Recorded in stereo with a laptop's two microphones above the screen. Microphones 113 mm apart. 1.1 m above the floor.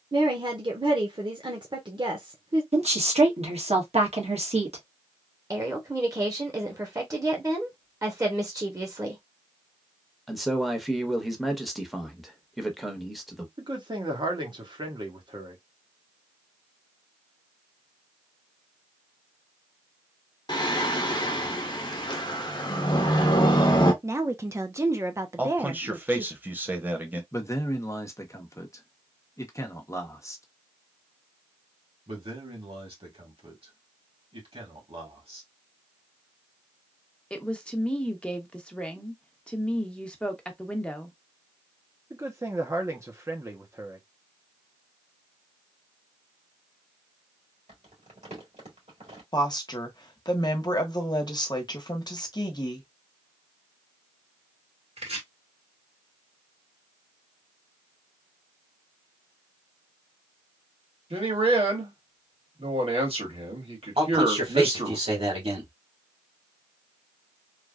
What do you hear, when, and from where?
0.1 s a woman speaking: 45° right (ahead or behind), 0.6 m
2.7 s a woman speaking: 70° right (ahead or behind), 1.4 m
5.5 s a woman speaking: 30° right (ahead or behind), 0.8 m
10.3 s a man speaking: centre (ahead or behind), 1.1 m
13.6 s a man speaking: 45° right (ahead or behind), 1.2 m
20.5 s singing: 40° left (ahead or behind), 0.6 m
24.0 s a woman speaking: 25° right (ahead or behind), 0.7 m
25.4 s a man speaking: 15° right (ahead or behind), 0.7 m
27.3 s a man speaking: 25° left (ahead or behind), 0.9 m
32.1 s a man speaking: 60° right (ahead or behind), 1.6 m
37.3 s a woman speaking: 10° left (ahead or behind), 1.0 m
42.1 s a man speaking: 25° right (ahead or behind), 0.8 m
47.7 s crumpling: 80° right, 1.8 m
49.3 s a woman speaking: 40° left (ahead or behind), 1.2 m
55.0 s chopping: 65° right (ahead or behind), 2 m
61.1 s a man speaking: 60° right (ahead or behind), 1.8 m
64.0 s a man speaking: 60° right (ahead or behind), 1.8 m